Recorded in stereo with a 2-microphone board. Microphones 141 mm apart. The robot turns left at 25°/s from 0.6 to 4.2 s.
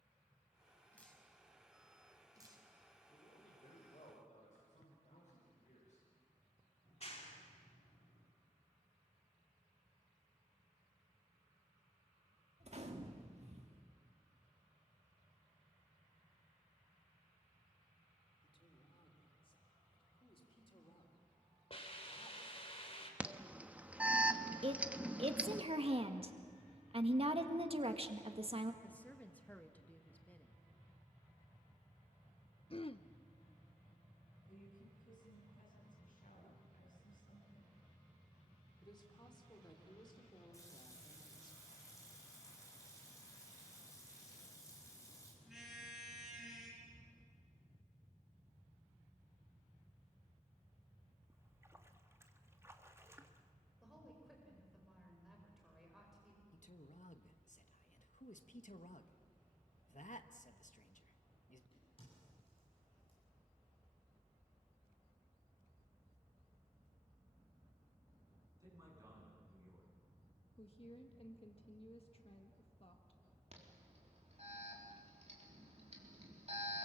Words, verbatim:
It, it's in her hand. And he nodded in the direction of the silent. The servants hurried to do his bidding. Do you keep kissing the peasants of Sharon? I see something. It is possible that he was to go to that. Rugg, said I, and who is Peter Rugg? That, said the stranger, is... Take my gun, New York. Coherent and continuous trend of thought.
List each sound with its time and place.
0.9 s dripping: 10° left (ahead or behind), 5 m; by 2.6 s 30° right (ahead or behind), 5 m
3.1 s a man speaking: 35° left (ahead or behind), 5.5 m; by 6.0 s 65° left (ahead or behind), 5.5 m
6.8 s a clap: 50° left (ahead or behind), 3 m
12.6 s a gunshot: 50° right (ahead or behind), 2.0 m
18.4 s a man speaking: 40° left (ahead or behind), 3.5 m
21.7 s a hiss: 45° left (ahead or behind), 3 m
23.2 s an alarm: 10° right (ahead or behind), 0.9 m
24.6 s a woman speaking: 45° right (ahead or behind), 1.7 m
28.8 s a woman speaking: 10° left (ahead or behind), 1.6 m
32.7 s throat clearing: 45° left (ahead or behind), 0.6 m
34.5 s a woman speaking: 70° left (ahead or behind), 9.5 m
38.8 s a woman speaking: 30° left (ahead or behind), 3.5 m
40.5 s a running tap: 20° left (ahead or behind), 5 m
45.4 s a car horn: 5° right (ahead or behind), 8 m
46.9 s breathing: 60° left (ahead or behind), 4.5 m
51.3 s a splash: 20° right (ahead or behind), 1.5 m
53.8 s a woman speaking: 5° right (ahead or behind), 5 m
56.5 s a man speaking: 60° left (ahead or behind), 1.1 m
61.7 s a crack: 40° left (ahead or behind), 9 m
68.6 s a man speaking: 25° right (ahead or behind), 10 m
70.6 s a woman speaking: 45° left (ahead or behind), 1.7 m
73.5 s an alarm: 50° right (ahead or behind), 4 m